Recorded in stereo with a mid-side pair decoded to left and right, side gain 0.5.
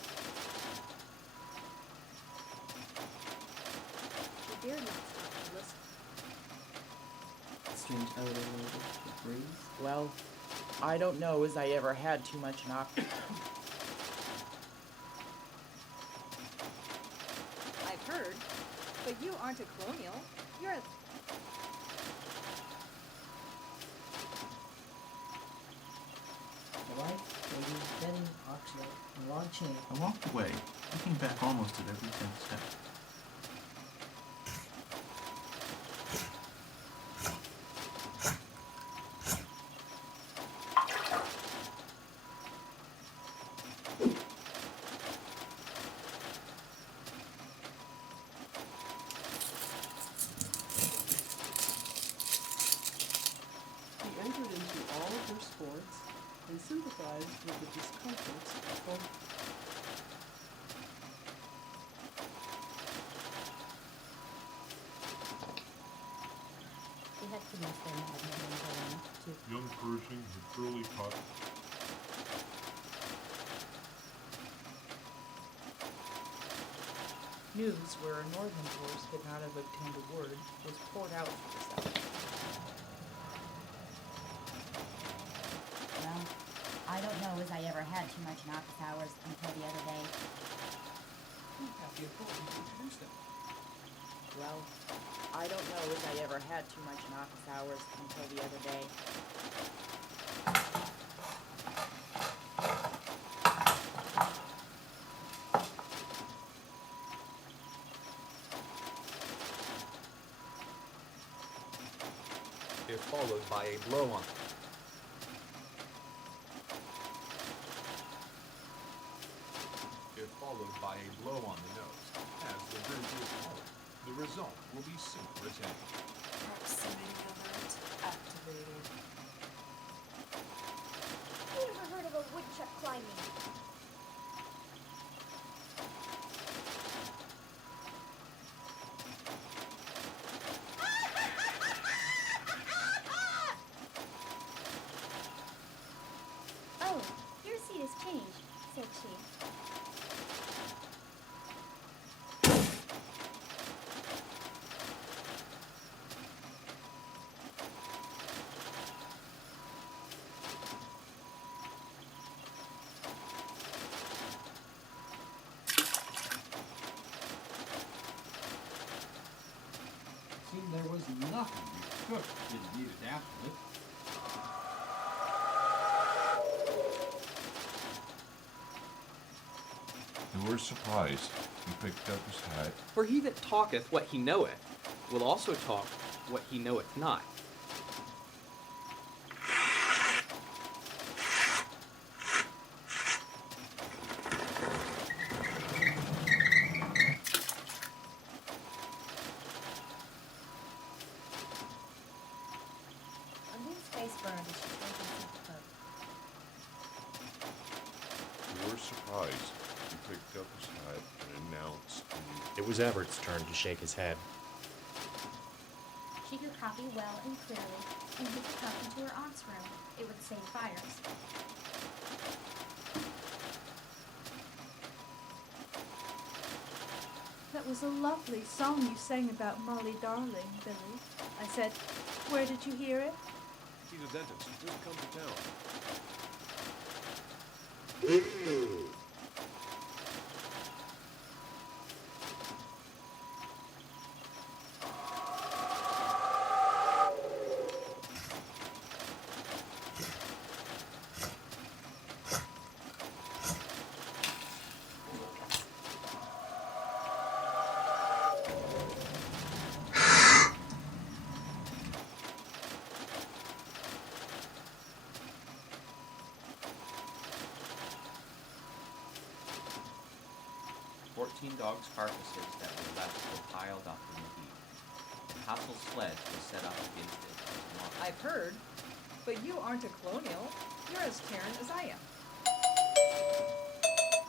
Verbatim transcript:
He dared not stop to listen. Strange elevator with breeze. Well, I don't know as I ever had too much knock. I've heard, but you aren't a colonial. You're a... The life lady's been launching. I walked away, looking back almost at every tenth step. And sympathized with the discomforts of both. They had to miss their madman too. Young Pershing had curly cut. News where a northern force could not have obtained a word was poured out for the south. I don't know as I ever had too much in office hours until the other day. You have the authority to introduce them. Well, I don't know as I ever had too much in office hours until the other day. If followed by a blow-on. Followed by a blow on the nose, as the bridge is followed. The result will be simple as any. Proximity alert activated. Who ever heard of a woodchuck climbing? Oh, your seat has changed, said she. There was nothing you could didn't need it after it. To her surprise, he picked up his hat. For he that talketh what he knoweth will also talk what he knoweth not. Surprised, he picked up his hat and announced It was Everett's turn to shake his head. She could copy well and clearly, and he could come into her aunt's room. It would save fires. That was a lovely song you sang about Molly Darling, Billy. I said, where did you hear it? He's a dentist. Just come to town. Fourteen dogs' carcasses that were left were piled up in the heap. The Hassel sledge was set up against it as one. I've heard, but you aren't a colonial. You're as Terran as I am.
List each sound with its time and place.
4.4 s a woman speaking: 10° right, 0.6 m
7.7 s a man speaking: 70° left, 0.9 m
9.8 s a woman speaking: 30° right, 0.6 m
13.0 s a cough: 55° left, 0.8 m
17.8 s a woman speaking: 5° right, 0.5 m
26.9 s a man speaking: 65° left, 0.9 m
29.9 s a man speaking: 55° left, 0.8 m
34.5 s a whoosh: 5° right, 0.7 m
40.8 s a splash: 65° left, 0.8 m
44.0 s a whoosh: 40° left, 0.6 m
49.1 s crumpling: 65° right, 0.5 m
54.0 s a woman speaking: 60° right, 0.6 m
65.4 s breathing: 65° left, 0.9 m
67.2 s a woman speaking: 5° right, 0.7 m
69.5 s a man speaking: 20° right, 0.9 m
77.5 s a woman speaking: 50° left, 0.6 m
81.8 s breathing: 20° right, 0.8 m
86.0 s a woman speaking: 20° right, 0.9 m
91.6 s a man speaking: 70° left, 0.9 m
94.3 s a woman speaking: 20° left, 0.5 m
100.5 s scissors: 10° right, 0.8 m
112.9 s a man speaking: 10° right, 0.6 m
120.2 s a man speaking: 25° right, 0.7 m
126.4 s a woman speaking: 65° left, 0.9 m
131.5 s a woman speaking: 20° right, 0.7 m
140.8 s laughter: 65° left, 0.8 m
146.8 s a woman speaking: 50° right, 0.6 m
152.4 s a door slam: 50° left, 0.6 m
165.7 s a splash: 25° right, 0.5 m
170.4 s a man speaking: 65° left, 0.9 m
174.2 s a whoosh: 65° left, 0.6 m
180.3 s a man speaking: 15° right, 0.8 m
183.0 s a man speaking: 15° right, 0.5 m
189.3 s tearing paper: 10° left, 0.5 m
195.1 s a squeak: 35° left, 0.6 m
197.2 s a splash: 40° left, 0.6 m
203.5 s a woman speaking: 5° right, 0.7 m
208.5 s a man speaking: 30° left, 0.6 m
212.6 s a man speaking: 15° right, 0.5 m
216.2 s a woman speaking: 60° left, 0.8 m
222.9 s knocking: 30° right, 0.7 m
227.5 s a woman speaking: 40° left, 0.6 m
233.9 s a man speaking: 30° right, 0.5 m
238.0 s a blender: 20° right, 0.5 m
244.8 s a whoosh: 15° right, 0.5 m
248.2 s a whoosh: 5° right, 0.7 m
254.2 s chewing: 65° left, 0.9 m
256.0 s a whoosh: 70° left, 0.9 m
258.5 s breathing: 65° left, 0.9 m
271.2 s a man speaking: 50° left, 0.7 m
278.0 s a woman speaking: 45° left, 0.6 m
282.4 s a doorbell: 50° left, 0.6 m